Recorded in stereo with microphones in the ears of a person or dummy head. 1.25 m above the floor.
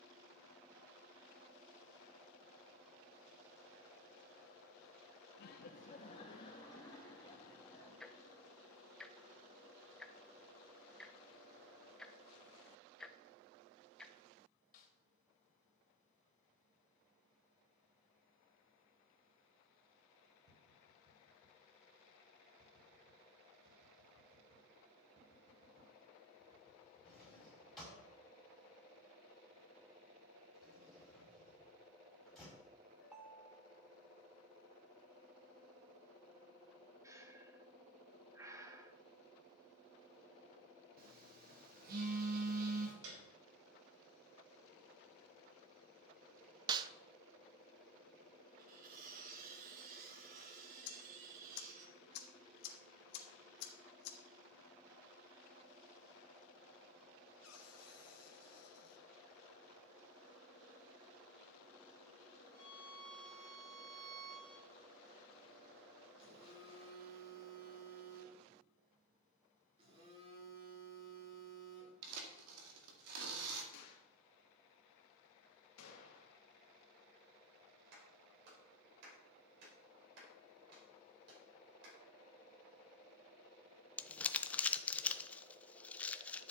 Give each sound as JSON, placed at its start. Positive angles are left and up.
{"t": 5.4, "sound": "laughter", "side_deg": 50, "distance_m": 0.8}
{"t": 8.0, "sound": "ticking", "side_deg": 5, "distance_m": 0.6}
{"t": 14.7, "sound": "a snare drum", "side_deg": 45, "distance_m": 2.5}
{"t": 20.5, "sound": "tapping", "side_deg": -50, "distance_m": 5.0}
{"t": 27.0, "sound": "a drawer", "side_deg": 0, "distance_m": 5.0}
{"t": 33.0, "sound": "a ringtone", "side_deg": -5, "distance_m": 1.4}
{"t": 37.0, "sound": "breathing", "side_deg": -10, "distance_m": 0.8}
{"t": 41.0, "sound": "a phone buzzing", "side_deg": -55, "distance_m": 2.5}
{"t": 43.0, "sound": "a piano", "side_deg": -85, "distance_m": 4.0}
{"t": 46.7, "sound": "a snare drum", "side_deg": -25, "distance_m": 0.6}
{"t": 48.6, "sound": "cutlery clinking", "side_deg": -45, "distance_m": 1.3}
{"t": 50.9, "sound": "ticking", "side_deg": 55, "distance_m": 1.3}
{"t": 57.4, "sound": "a cupboard door", "side_deg": 75, "distance_m": 1.7}
{"t": 62.5, "sound": "a violin", "side_deg": -55, "distance_m": 5.5}
{"t": 66.2, "sound": "a phone buzzing", "side_deg": -35, "distance_m": 4.0}
{"t": 72.0, "sound": "tearing paper", "side_deg": -85, "distance_m": 2.0}
{"t": 73.7, "sound": "a gunshot", "side_deg": 70, "distance_m": 2.0}
{"t": 77.9, "sound": "a clap", "side_deg": -65, "distance_m": 5.0}
{"t": 84.0, "sound": "crumpling", "side_deg": 5, "distance_m": 0.6}